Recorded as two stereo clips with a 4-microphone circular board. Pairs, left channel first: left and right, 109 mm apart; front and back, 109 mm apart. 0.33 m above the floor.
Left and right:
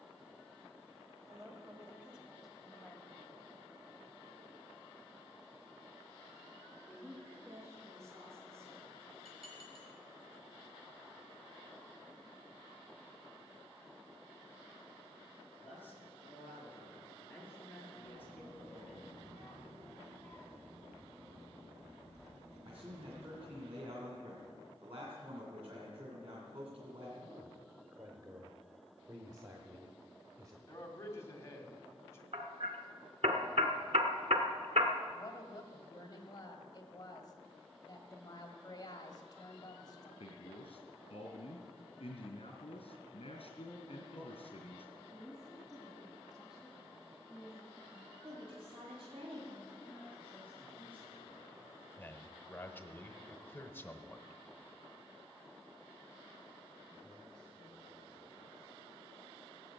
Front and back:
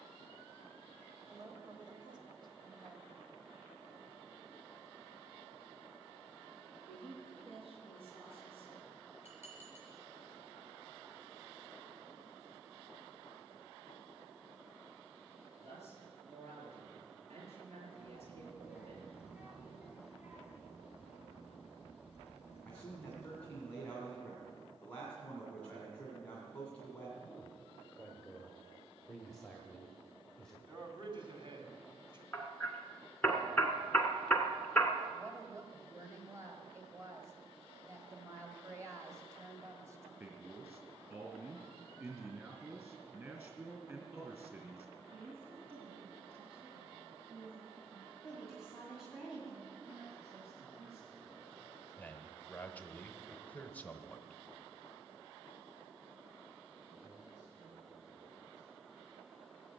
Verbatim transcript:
I soon had thirteen laid out on the ground, the last one of which I had driven down close to the wagon. Quiet girl. Bring the sack with you. There are bridges ahead. What a look of burning love it was that the mild gray eyes turned on us. Saint Louis, Albany, Indianapolis, Nashville, and other cities. Maybe decided for anything. Then, gradually, it cleared somewhat.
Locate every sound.
1.3 s a woman speaking: 135° right, 2 m; by 3.4 s 155° left, 2.5 m
6.8 s a woman speaking: 155° right, 6 m
9.2 s dishes clattering: 115° right, 4 m
15.6 s a man speaking: 165° left, 5.5 m
18.0 s a child speaking: 105° right, 6 m
22.6 s a man speaking: 75° right, 2.5 m
27.2 s a man speaking: 85° right, 1.4 m
30.7 s a man speaking: 150° left, 2.5 m
32.3 s hammering: 75° right, 1.6 m
35.1 s a woman speaking: 130° left, 2 m
40.2 s a man speaking: 115° left, 3 m
45.1 s a woman speaking: 175° right, 2 m
48.2 s a woman speaking: 95° right, 2.5 m
49.8 s a man speaking: 165° left, 4.5 m
52.0 s a man speaking: 55° left, 0.9 m
56.7 s a man speaking: 140° left, 7.5 m